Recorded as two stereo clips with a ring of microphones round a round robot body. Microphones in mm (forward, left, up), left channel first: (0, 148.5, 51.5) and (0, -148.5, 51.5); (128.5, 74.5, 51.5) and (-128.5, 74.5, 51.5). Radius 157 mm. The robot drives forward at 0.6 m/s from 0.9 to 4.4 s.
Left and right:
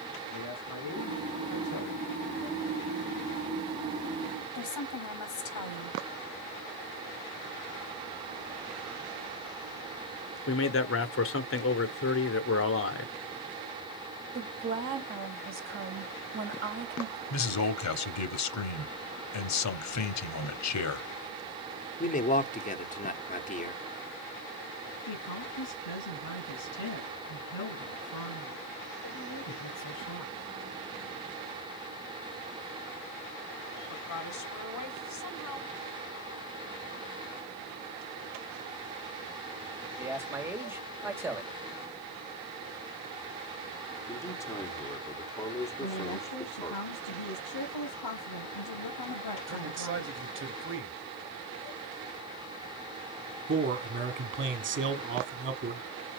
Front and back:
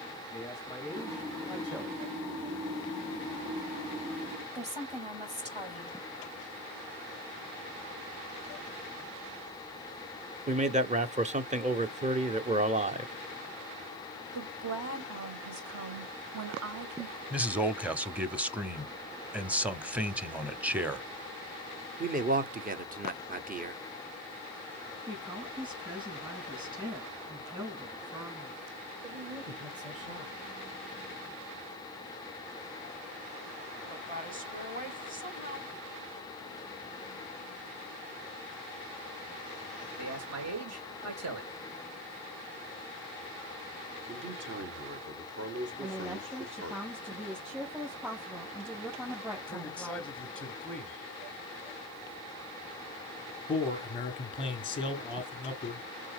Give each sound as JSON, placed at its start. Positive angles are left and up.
{"t": 0.3, "sound": "a man speaking", "azimuth_deg": 80, "distance_m": 3.5}
{"t": 4.5, "sound": "a woman speaking", "azimuth_deg": 115, "distance_m": 3.5}
{"t": 10.5, "sound": "a man speaking", "azimuth_deg": 120, "distance_m": 1.3}
{"t": 14.3, "sound": "a woman speaking", "azimuth_deg": -150, "distance_m": 2.5}
{"t": 17.3, "sound": "a man speaking", "azimuth_deg": 95, "distance_m": 1.2}
{"t": 22.0, "sound": "a man speaking", "azimuth_deg": 140, "distance_m": 1.2}
{"t": 25.1, "sound": "a woman speaking", "azimuth_deg": 110, "distance_m": 5.0}
{"t": 29.0, "sound": "a woman speaking", "azimuth_deg": 120, "distance_m": 1.8}
{"t": 33.9, "sound": "a woman speaking", "azimuth_deg": 120, "distance_m": 3.5}
{"t": 40.0, "sound": "a man speaking", "azimuth_deg": -170, "distance_m": 2.5}
{"t": 44.1, "sound": "a man speaking", "azimuth_deg": 165, "distance_m": 1.9}
{"t": 45.8, "sound": "a woman speaking", "azimuth_deg": 100, "distance_m": 4.0}
{"t": 49.5, "sound": "a man speaking", "azimuth_deg": -85, "distance_m": 1.6}
{"t": 53.5, "sound": "a man speaking", "azimuth_deg": -65, "distance_m": 1.6}